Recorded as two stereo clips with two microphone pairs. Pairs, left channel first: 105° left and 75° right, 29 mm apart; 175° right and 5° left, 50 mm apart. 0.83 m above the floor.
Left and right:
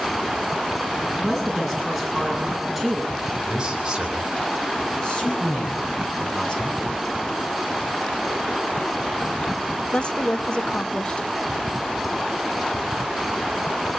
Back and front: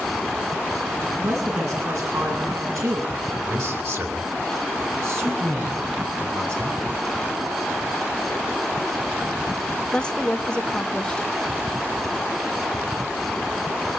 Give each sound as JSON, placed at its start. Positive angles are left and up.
{"t": 1.1, "sound": "a man speaking", "azimuth_deg": 10, "distance_m": 7.0}
{"t": 3.5, "sound": "a man speaking", "azimuth_deg": -10, "distance_m": 5.5}
{"t": 5.0, "sound": "a man speaking", "azimuth_deg": 45, "distance_m": 8.0}
{"t": 9.9, "sound": "a woman speaking", "azimuth_deg": 120, "distance_m": 0.8}